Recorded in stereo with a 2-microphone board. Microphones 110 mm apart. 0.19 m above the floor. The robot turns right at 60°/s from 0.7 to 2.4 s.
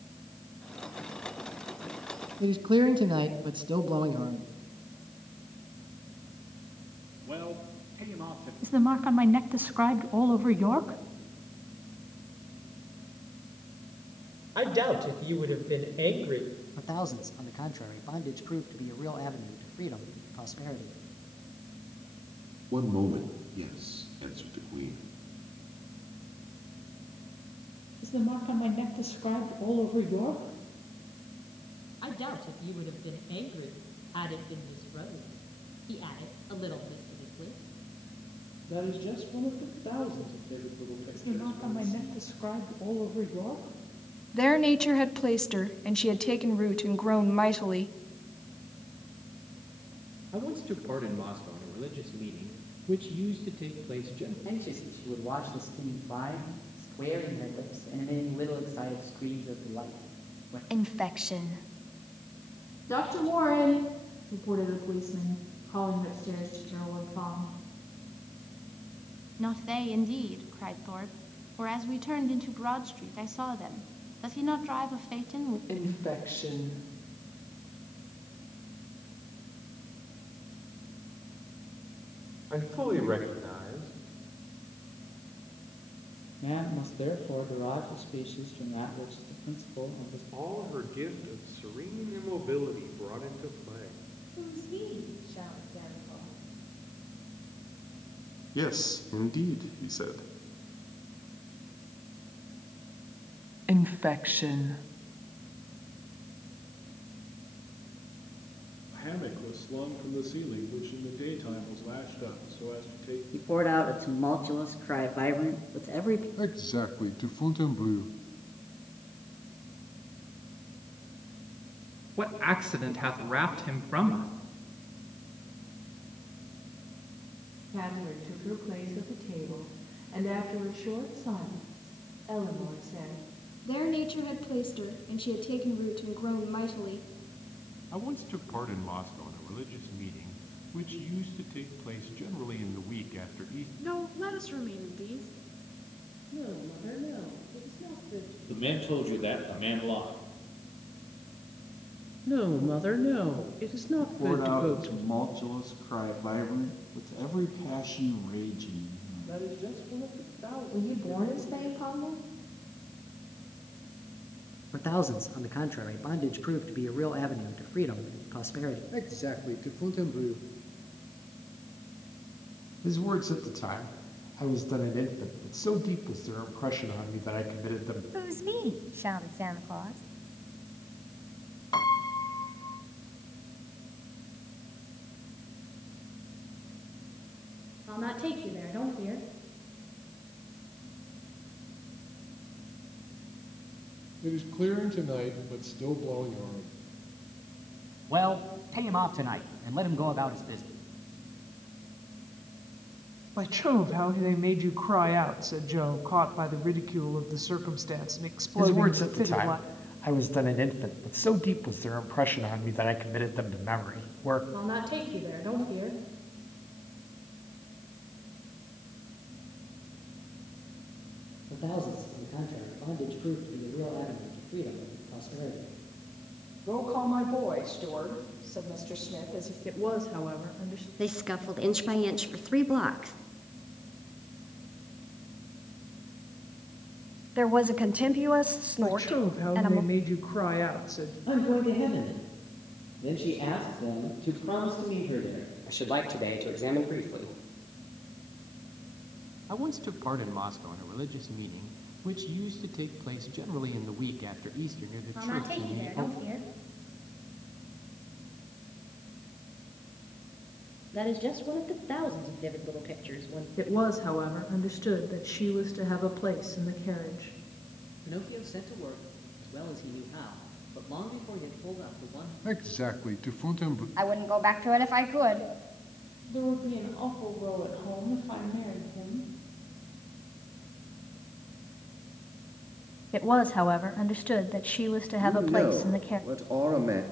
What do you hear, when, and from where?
2.4 s a man speaking: 50° right (ahead or behind), 1.9 m
7.3 s a man speaking: 25° right (ahead or behind), 3 m
8.6 s a woman speaking: 20° right (ahead or behind), 1.4 m
14.6 s a woman speaking: 35° right (ahead or behind), 3.5 m
16.8 s a man speaking: 35° left (ahead or behind), 1.4 m
22.7 s a man speaking: 50° right (ahead or behind), 2 m
28.0 s a woman speaking: 65° left (ahead or behind), 4.5 m
32.0 s a woman speaking: 50° left (ahead or behind), 1.9 m
38.7 s a woman speaking: 45° left (ahead or behind), 5.5 m
41.1 s a woman speaking: 25° left (ahead or behind), 5 m
44.3 s a woman speaking: 5° left (ahead or behind), 1.1 m
50.3 s a man speaking: 15° right (ahead or behind), 3 m
54.5 s a man speaking: 20° left (ahead or behind), 7 m
60.7 s a woman speaking: 5° right (ahead or behind), 1.1 m
62.9 s a woman speaking: 25° left (ahead or behind), 3 m
69.4 s a woman speaking: 5° right (ahead or behind), 1.5 m
75.7 s a woman speaking: 25° left (ahead or behind), 5.5 m
82.5 s a man speaking: 10° right (ahead or behind), 8 m
86.4 s a man speaking: 70° left (ahead or behind), 4 m
90.3 s a man speaking: 25° right (ahead or behind), 4 m
94.4 s a woman speaking: 50° left (ahead or behind), 8 m
98.5 s a man speaking: 35° left (ahead or behind), 2 m
103.7 s a woman speaking: 20° right (ahead or behind), 1.0 m
108.9 s a man speaking: 35° left (ahead or behind), 4 m
113.3 s a man speaking: 20° left (ahead or behind), 3 m
116.4 s a man speaking: 40° left (ahead or behind), 1.2 m
122.2 s a man speaking: 5° right (ahead or behind), 3.5 m
127.7 s a woman speaking: 5° right (ahead or behind), 6.5 m
133.7 s a woman speaking: 50° left (ahead or behind), 2 m
137.9 s a man speaking: 20° left (ahead or behind), 1.9 m
143.8 s a woman speaking: 5° left (ahead or behind), 2.5 m
146.3 s a woman speaking: 30° left (ahead or behind), 4 m
148.5 s a man speaking: 75° left (ahead or behind), 5 m
152.3 s a woman speaking: centre (ahead or behind), 3.5 m
154.0 s a man speaking: 35° left (ahead or behind), 2 m
159.2 s a woman speaking: 20° left (ahead or behind), 9.5 m
160.7 s a woman speaking: 30° left (ahead or behind), 6.5 m
164.7 s a man speaking: 20° left (ahead or behind), 1.9 m
168.9 s a man speaking: 30° left (ahead or behind), 3 m
172.8 s a man speaking: 35° left (ahead or behind), 2 m
178.1 s a woman speaking: 25° right (ahead or behind), 1.0 m
181.7 s a piano: 40° left (ahead or behind), 0.9 m
187.9 s a woman speaking: 10° right (ahead or behind), 10 m
194.2 s a man speaking: centre (ahead or behind), 4.5 m
198.1 s a man speaking: 30° right (ahead or behind), 1.6 m
203.4 s a woman speaking: 35° right (ahead or behind), 1.2 m
208.6 s a man speaking: 15° left (ahead or behind), 1.6 m
214.5 s a woman speaking: 35° right (ahead or behind), 3 m
221.5 s a man speaking: 50° left (ahead or behind), 5.5 m
226.7 s a woman speaking: 5° left (ahead or behind), 9 m
229.7 s a woman speaking: 5° left (ahead or behind), 3.5 m
231.0 s a woman speaking: 5° right (ahead or behind), 2.5 m
237.4 s a woman speaking: 15° right (ahead or behind), 1.1 m
238.8 s a woman speaking: 30° left (ahead or behind), 2.5 m
241.3 s a man speaking: 55° left (ahead or behind), 4.5 m
245.7 s a man speaking: 35° left (ahead or behind), 4 m
249.5 s a man speaking: 40° right (ahead or behind), 1.5 m
255.2 s a woman speaking: 20° right (ahead or behind), 4.5 m
260.9 s a woman speaking: 10° left (ahead or behind), 4 m
263.6 s a woman speaking: 30° left (ahead or behind), 3 m
268.1 s a man speaking: 35° left (ahead or behind), 4 m
272.4 s a man speaking: 10° left (ahead or behind), 1.3 m
274.0 s a woman speaking: 30° right (ahead or behind), 1.4 m
276.3 s a woman speaking: 50° left (ahead or behind), 6 m
283.1 s a woman speaking: 10° left (ahead or behind), 1.2 m
285.2 s a man speaking: 30° right (ahead or behind), 3 m